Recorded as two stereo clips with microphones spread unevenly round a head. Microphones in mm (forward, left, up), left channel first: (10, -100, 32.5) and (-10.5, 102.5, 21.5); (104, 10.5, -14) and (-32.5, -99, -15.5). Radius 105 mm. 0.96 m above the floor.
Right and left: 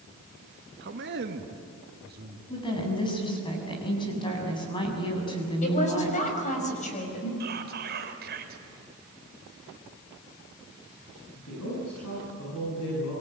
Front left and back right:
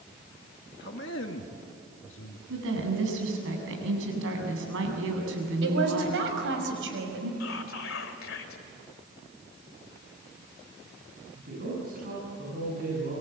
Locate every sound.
0.8 s a man speaking: 75° left, 1.6 m; by 2.4 s 55° left, 2.5 m
2.5 s a woman speaking: 150° right, 7 m
5.6 s a woman speaking: 140° right, 6 m
7.4 s whispering: 50° left, 3.5 m
11.3 s a woman speaking: 105° right, 9 m